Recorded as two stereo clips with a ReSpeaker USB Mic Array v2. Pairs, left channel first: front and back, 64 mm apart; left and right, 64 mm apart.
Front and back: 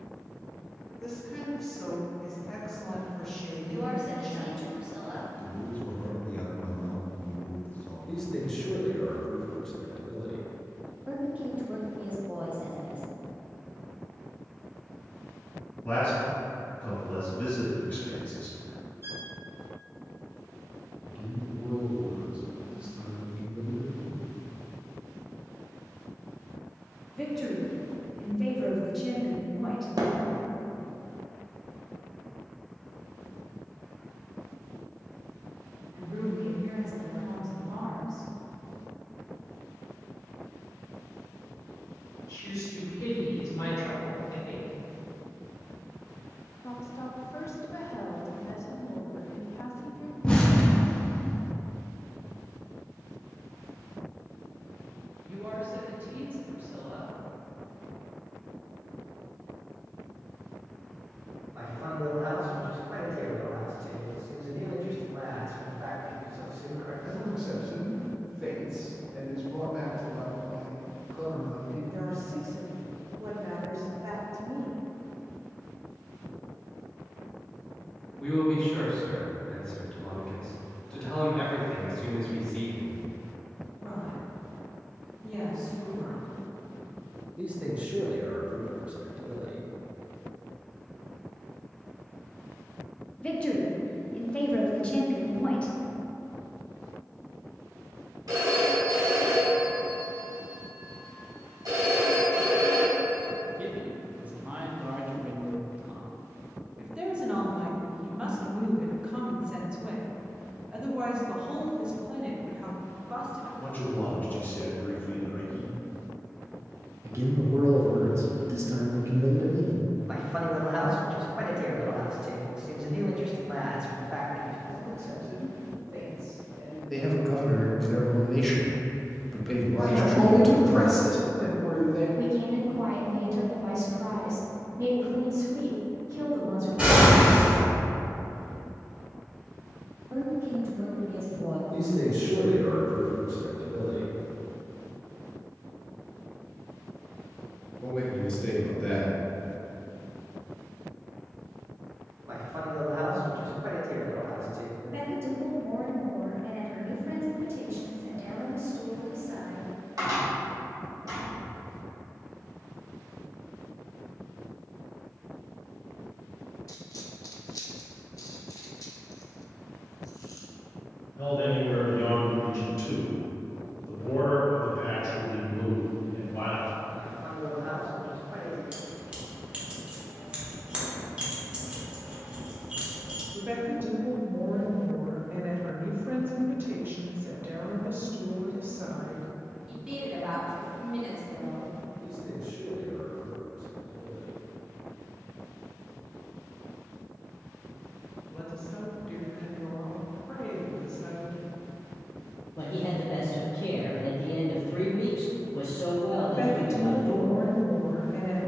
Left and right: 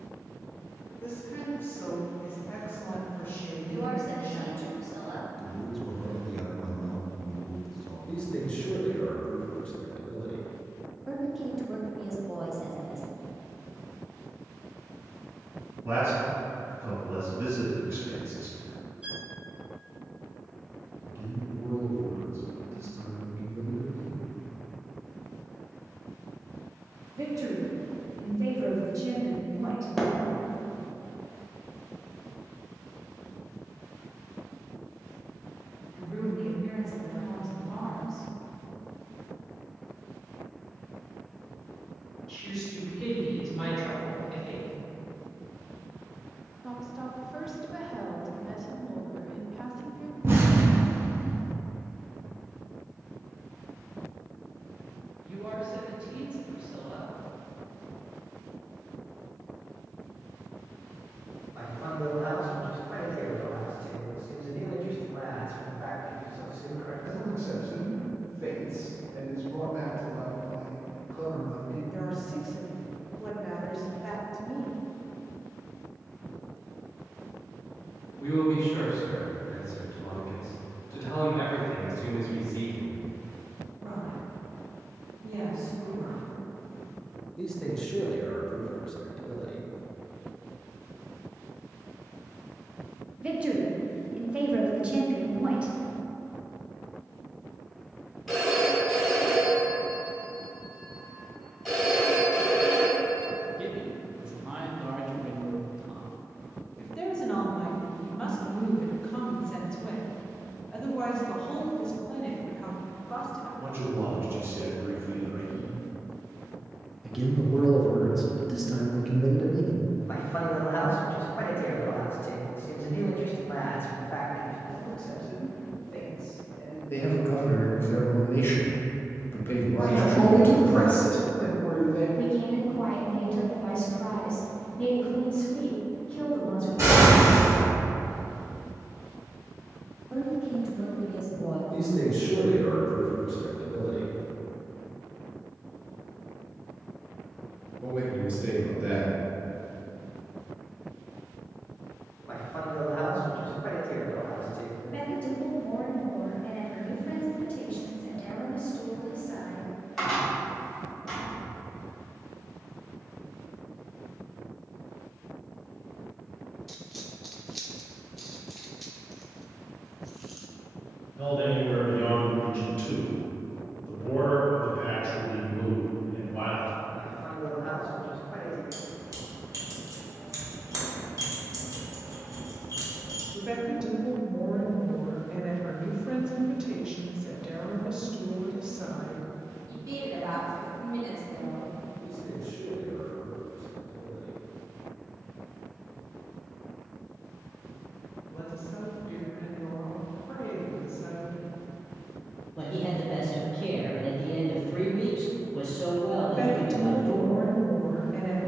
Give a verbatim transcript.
This kind of soap is excellent for You shaving are and seventeen, and you still up? Roots were currently up on mountain moved salt. These things surely are proof of respectability. Urban came to work with me as a boy, says my cousin. Last month, a couple less visited experiences occurred. Guinea oil was about this time of February. Victory in favor of the champion in white. And ruined the appearance of their homes and farms. Sheer stupidity is my trouble, I think. Comstock first beheld Metamor in passing through You are seventeen, said Priscilla. Like a fun little elf, which is quite a tale to our house too. It seems that Neil introduced the lads. But in fact, picked you so soon, correct? As an exception, Fates, and is brought back to life by a clever monkey. There are six of you. What matters that to me? We will be sure, sir, answered Telemachus, to tell him everything as soon as we see him. Right. Yes, you're right. These things surely are a proof of respectability. Victory in favor of the champion in white. Gibbie was a my large window of Tom. If there is an almighty, he must move in a common sense way. Otherwise, the whole of this planet would come busted up. Much obliged, he said briefly to Nike. Again the whirl of words, but this time they conveyed a meaning. My funny little elf, which was quite a dear little house too. It seems that Neil introduced the lads, but in fact picked you as an exception. Fates, and they have a governor of their own nation. But paid right only to impress it. When were they? We came in quietly and took them by surprise. Made a clean sweep. Killed the ones we Urban came to work with me as a boy. These things surely are a proof of respectability. Oh wait, you were saying about that. Like a funny little house, which was quite a dear little house too. Rebecca dimpled more and more, and at her new friend's invitation sat down on a stool at his side. Held anywhere beyond Region two, the border of the patch will be blue and violent. Like a funny little house, which was quite a dear... Rebecca dimpled more and more, and at her new friend's invitation sat down on a stool at his side. He beat it about fifteen minutes ago. These things surely are a proof of respectability. Let the soap, dear friend, you are all afraid of the soap. But he had the best of care, and at the end of three weeks was so well that Rebecca he could dimpled more and more, and at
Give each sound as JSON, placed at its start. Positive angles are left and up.
{"t": 1.0, "sound": "a woman speaking", "azimuth_deg": 85, "distance_m": 0.9}
{"t": 3.6, "sound": "a woman speaking", "azimuth_deg": -105, "distance_m": 1.0}
{"t": 5.4, "sound": "a man speaking", "azimuth_deg": 5, "distance_m": 0.6}
{"t": 8.1, "sound": "a man speaking", "azimuth_deg": 70, "distance_m": 0.6}
{"t": 11.1, "sound": "a woman speaking", "azimuth_deg": -175, "distance_m": 0.6}
{"t": 15.8, "sound": "a man speaking", "azimuth_deg": -55, "distance_m": 1.7}
{"t": 19.0, "sound": "a violin", "azimuth_deg": -155, "distance_m": 0.5}
{"t": 21.0, "sound": "a man speaking", "azimuth_deg": -115, "distance_m": 0.7}
{"t": 27.1, "sound": "a woman speaking", "azimuth_deg": -85, "distance_m": 1.1}
{"t": 30.0, "sound": "a thud", "azimuth_deg": 180, "distance_m": 0.5}
{"t": 35.9, "sound": "a woman speaking", "azimuth_deg": 175, "distance_m": 1.3}
{"t": 42.3, "sound": "a woman speaking", "azimuth_deg": 5, "distance_m": 1.8}
{"t": 46.6, "sound": "a woman speaking", "azimuth_deg": -5, "distance_m": 0.5}
{"t": 50.2, "sound": "an explosion", "azimuth_deg": -65, "distance_m": 0.6}
{"t": 55.2, "sound": "a woman speaking", "azimuth_deg": -150, "distance_m": 0.9}
{"t": 61.5, "sound": "a man speaking", "azimuth_deg": -145, "distance_m": 1.7}
{"t": 67.0, "sound": "a man speaking", "azimuth_deg": -100, "distance_m": 1.6}
{"t": 71.9, "sound": "a woman speaking", "azimuth_deg": -175, "distance_m": 0.8}
{"t": 78.2, "sound": "a man speaking", "azimuth_deg": 75, "distance_m": 1.4}
{"t": 83.8, "sound": "a woman speaking", "azimuth_deg": -95, "distance_m": 0.9}
{"t": 87.4, "sound": "a man speaking", "azimuth_deg": 150, "distance_m": 0.6}
{"t": 93.2, "sound": "a woman speaking", "azimuth_deg": -45, "distance_m": 0.6}
{"t": 98.3, "sound": "a phone ringing", "azimuth_deg": 180, "distance_m": 1.3}
{"t": 103.6, "sound": "a man speaking", "azimuth_deg": -150, "distance_m": 0.6}
{"t": 106.8, "sound": "a woman speaking", "azimuth_deg": 140, "distance_m": 0.6}
{"t": 113.6, "sound": "a man speaking", "azimuth_deg": -50, "distance_m": 0.8}
{"t": 117.0, "sound": "a man speaking", "azimuth_deg": -175, "distance_m": 0.7}
{"t": 120.1, "sound": "a man speaking", "azimuth_deg": 110, "distance_m": 0.7}
{"t": 124.7, "sound": "a man speaking", "azimuth_deg": 165, "distance_m": 1.7}
{"t": 126.9, "sound": "a man speaking", "azimuth_deg": 85, "distance_m": 0.6}
{"t": 129.8, "sound": "a woman speaking", "azimuth_deg": 95, "distance_m": 0.9}
{"t": 132.2, "sound": "a woman speaking", "azimuth_deg": 160, "distance_m": 1.8}
{"t": 136.8, "sound": "an explosion", "azimuth_deg": -115, "distance_m": 1.9}
{"t": 140.1, "sound": "a woman speaking", "azimuth_deg": -165, "distance_m": 1.2}
{"t": 141.7, "sound": "a man speaking", "azimuth_deg": 180, "distance_m": 1.8}
{"t": 147.8, "sound": "a man speaking", "azimuth_deg": -55, "distance_m": 1.0}
{"t": 152.3, "sound": "a man speaking", "azimuth_deg": 150, "distance_m": 1.0}
{"t": 154.8, "sound": "a woman speaking", "azimuth_deg": 150, "distance_m": 1.0}
{"t": 160.0, "sound": "a cupboard door", "azimuth_deg": 175, "distance_m": 1.6}
{"t": 166.7, "sound": "a dropped coin", "azimuth_deg": 0, "distance_m": 0.5}
{"t": 171.2, "sound": "a man speaking", "azimuth_deg": 25, "distance_m": 1.8}
{"t": 176.9, "sound": "a man speaking", "azimuth_deg": 165, "distance_m": 0.7}
{"t": 178.7, "sound": "keys jangling", "azimuth_deg": -105, "distance_m": 0.9}
{"t": 183.3, "sound": "a woman speaking", "azimuth_deg": -160, "distance_m": 0.7}
{"t": 189.7, "sound": "a woman speaking", "azimuth_deg": -105, "distance_m": 1.5}
{"t": 192.0, "sound": "a man speaking", "azimuth_deg": -120, "distance_m": 1.3}
{"t": 198.3, "sound": "a woman speaking", "azimuth_deg": 75, "distance_m": 0.8}
{"t": 202.6, "sound": "a man speaking", "azimuth_deg": 20, "distance_m": 0.6}
{"t": 206.2, "sound": "a woman speaking", "azimuth_deg": 5, "distance_m": 0.9}